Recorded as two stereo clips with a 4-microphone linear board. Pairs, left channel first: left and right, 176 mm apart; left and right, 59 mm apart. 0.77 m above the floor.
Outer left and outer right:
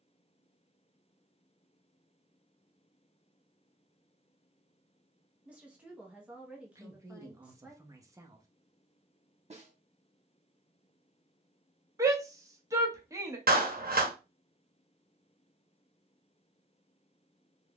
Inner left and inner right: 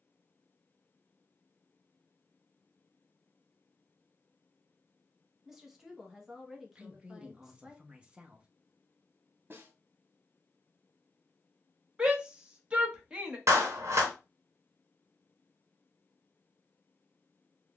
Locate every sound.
5.5 s a woman speaking: 5° right (ahead or behind), 0.9 m
6.8 s a woman speaking: 20° right (ahead or behind), 0.8 m
9.5 s a snare drum: 40° right (ahead or behind), 0.9 m
12.0 s a shout: 20° right (ahead or behind), 1.1 m
13.5 s a clap: 60° right (ahead or behind), 0.9 m